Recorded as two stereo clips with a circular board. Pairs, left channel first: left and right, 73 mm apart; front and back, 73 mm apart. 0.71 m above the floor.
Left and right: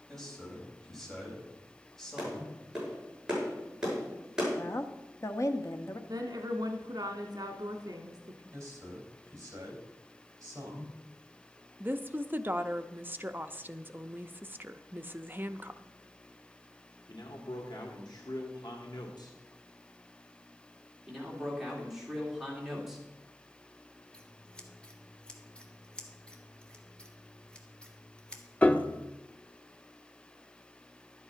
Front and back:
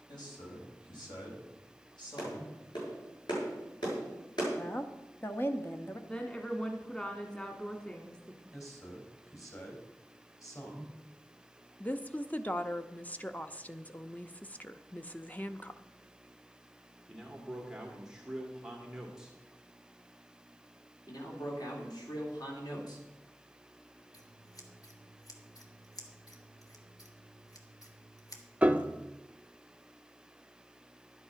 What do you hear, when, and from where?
0.1 s a man speaking: 5° left, 5 m
2.2 s a clap: 10° right, 7.5 m
4.6 s a woman speaking: 55° left, 0.9 m
6.1 s a woman speaking: 75° right, 1.3 m
8.5 s a man speaking: 45° right, 3.5 m
11.8 s a woman speaking: 50° right, 0.5 m
17.1 s a man speaking: 100° left, 1.6 m
21.1 s a man speaking: 5° right, 2.5 m
24.1 s scissors: 15° left, 1.4 m
28.6 s a piano: 135° left, 0.5 m